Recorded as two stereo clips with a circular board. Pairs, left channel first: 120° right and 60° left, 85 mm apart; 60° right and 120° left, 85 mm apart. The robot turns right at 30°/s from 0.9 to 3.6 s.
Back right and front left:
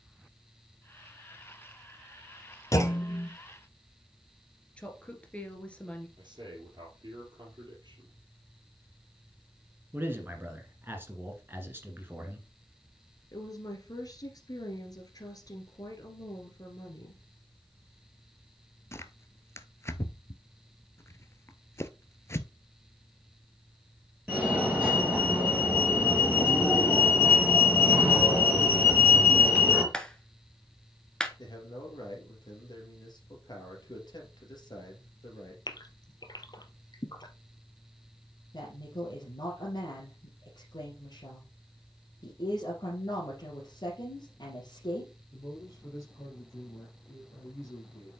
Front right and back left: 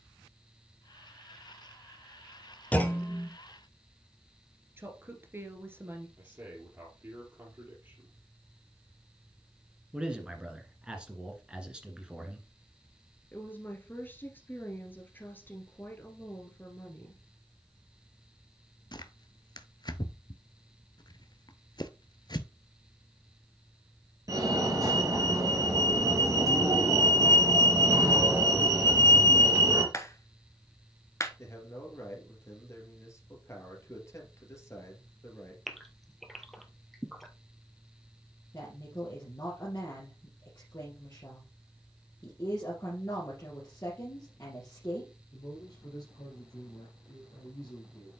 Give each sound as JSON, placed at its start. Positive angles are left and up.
{"t": 2.7, "sound": "a clunk", "azimuth_deg": -125, "distance_m": 0.9}
{"t": 4.8, "sound": "a woman speaking", "azimuth_deg": 170, "distance_m": 1.8}
{"t": 6.2, "sound": "a man speaking", "azimuth_deg": 65, "distance_m": 3.0}
{"t": 9.9, "sound": "a man speaking", "azimuth_deg": 55, "distance_m": 1.6}
{"t": 13.3, "sound": "a woman speaking", "azimuth_deg": -120, "distance_m": 1.6}
{"t": 18.9, "sound": "tearing paper", "azimuth_deg": -70, "distance_m": 0.6}
{"t": 24.3, "sound": "a fire alarm", "azimuth_deg": 125, "distance_m": 3.5}
{"t": 29.9, "sound": "a clap", "azimuth_deg": -50, "distance_m": 1.0}
{"t": 31.4, "sound": "a man speaking", "azimuth_deg": -110, "distance_m": 3.0}
{"t": 35.7, "sound": "a gasp", "azimuth_deg": -150, "distance_m": 1.1}
{"t": 38.5, "sound": "a woman speaking", "azimuth_deg": -105, "distance_m": 3.0}
{"t": 45.3, "sound": "a man speaking", "azimuth_deg": -75, "distance_m": 2.5}